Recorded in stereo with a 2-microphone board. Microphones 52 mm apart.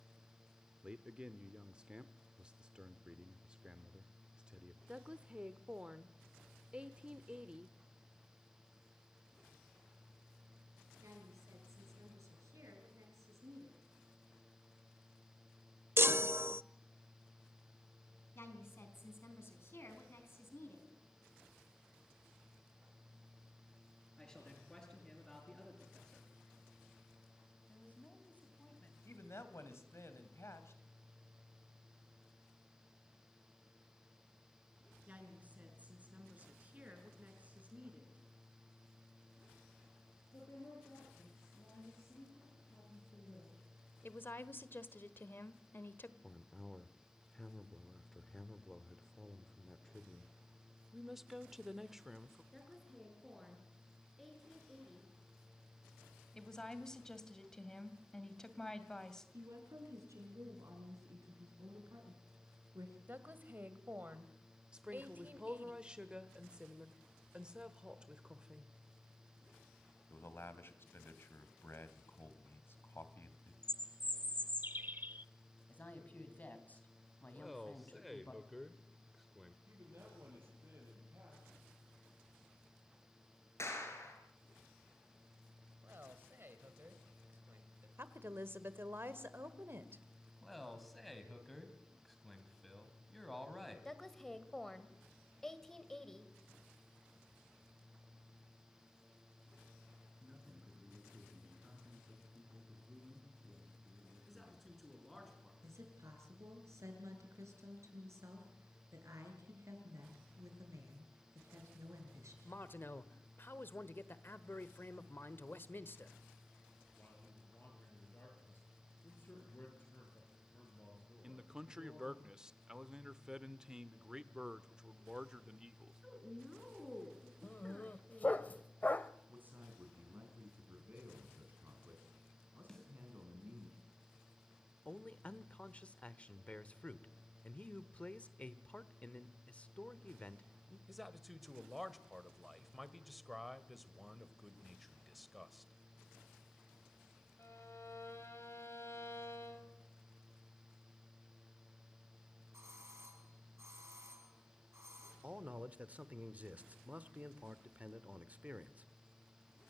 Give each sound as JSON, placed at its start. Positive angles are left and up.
{"t": 0.8, "sound": "a man speaking", "side_deg": -20, "distance_m": 0.7}
{"t": 4.9, "sound": "a woman speaking", "side_deg": -20, "distance_m": 0.8}
{"t": 11.0, "sound": "a woman speaking", "side_deg": -80, "distance_m": 7.5}
{"t": 16.0, "sound": "a chime", "side_deg": -55, "distance_m": 0.6}
{"t": 18.4, "sound": "a woman speaking", "side_deg": 50, "distance_m": 4.5}
{"t": 24.2, "sound": "a man speaking", "side_deg": 10, "distance_m": 5.5}
{"t": 27.7, "sound": "a woman speaking", "side_deg": 35, "distance_m": 3.0}
{"t": 29.1, "sound": "a man speaking", "side_deg": 60, "distance_m": 2.5}
{"t": 35.1, "sound": "a woman speaking", "side_deg": -30, "distance_m": 5.0}
{"t": 40.3, "sound": "a woman speaking", "side_deg": 60, "distance_m": 8.5}
{"t": 44.0, "sound": "a woman speaking", "side_deg": 45, "distance_m": 1.1}
{"t": 46.2, "sound": "a man speaking", "side_deg": 10, "distance_m": 1.2}
{"t": 50.9, "sound": "a woman speaking", "side_deg": -5, "distance_m": 0.9}
{"t": 52.5, "sound": "a woman speaking", "side_deg": 0, "distance_m": 6.5}
{"t": 56.3, "sound": "a woman speaking", "side_deg": 15, "distance_m": 2.5}
{"t": 59.3, "sound": "a woman speaking", "side_deg": -80, "distance_m": 6.5}
{"t": 63.1, "sound": "a woman speaking", "side_deg": -40, "distance_m": 1.9}
{"t": 64.7, "sound": "a woman speaking", "side_deg": -20, "distance_m": 1.2}
{"t": 70.1, "sound": "a man speaking", "side_deg": 50, "distance_m": 2.0}
{"t": 73.6, "sound": "a bird", "side_deg": -40, "distance_m": 0.6}
{"t": 75.7, "sound": "a woman speaking", "side_deg": 35, "distance_m": 3.5}
{"t": 77.3, "sound": "a man speaking", "side_deg": 0, "distance_m": 1.0}
{"t": 79.7, "sound": "a man speaking", "side_deg": -50, "distance_m": 9.5}
{"t": 83.6, "sound": "a clap", "side_deg": 65, "distance_m": 5.0}
{"t": 85.8, "sound": "a man speaking", "side_deg": -45, "distance_m": 2.5}
{"t": 88.0, "sound": "a woman speaking", "side_deg": -50, "distance_m": 1.5}
{"t": 90.4, "sound": "a man speaking", "side_deg": 0, "distance_m": 2.5}
{"t": 93.8, "sound": "a woman speaking", "side_deg": 10, "distance_m": 2.0}
{"t": 100.2, "sound": "a man speaking", "side_deg": -15, "distance_m": 6.0}
{"t": 104.3, "sound": "a man speaking", "side_deg": 0, "distance_m": 6.5}
{"t": 105.6, "sound": "a woman speaking", "side_deg": -70, "distance_m": 6.0}
{"t": 112.5, "sound": "a man speaking", "side_deg": 45, "distance_m": 1.2}
{"t": 117.0, "sound": "a man speaking", "side_deg": 45, "distance_m": 7.5}
{"t": 121.2, "sound": "a man speaking", "side_deg": -15, "distance_m": 0.8}
{"t": 126.0, "sound": "a woman speaking", "side_deg": 0, "distance_m": 4.0}
{"t": 127.4, "sound": "a dog barking", "side_deg": 35, "distance_m": 0.8}
{"t": 129.3, "sound": "a man speaking", "side_deg": -40, "distance_m": 4.5}
{"t": 132.7, "sound": "a snare drum", "side_deg": 10, "distance_m": 3.5}
{"t": 134.8, "sound": "a man speaking", "side_deg": 25, "distance_m": 1.0}
{"t": 140.9, "sound": "a man speaking", "side_deg": 0, "distance_m": 1.4}
{"t": 147.4, "sound": "a violin", "side_deg": 65, "distance_m": 2.5}
{"t": 152.5, "sound": "a doorbell", "side_deg": -65, "distance_m": 5.0}
{"t": 155.2, "sound": "a man speaking", "side_deg": -30, "distance_m": 1.0}